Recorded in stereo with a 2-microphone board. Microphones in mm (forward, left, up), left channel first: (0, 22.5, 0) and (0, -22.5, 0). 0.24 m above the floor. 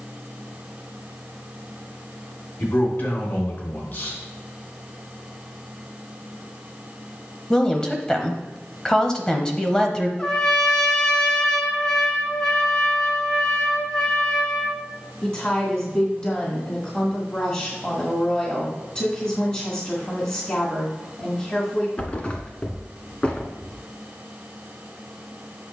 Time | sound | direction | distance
2.6 | a man speaking | 50° left (ahead or behind) | 2.5 m
7.5 | a woman speaking | 15° left (ahead or behind) | 1.0 m
10.2 | a trumpet | 20° left (ahead or behind) | 1.3 m
15.2 | a woman speaking | 30° left (ahead or behind) | 1.7 m
22.0 | a thud | 25° left (ahead or behind) | 1.4 m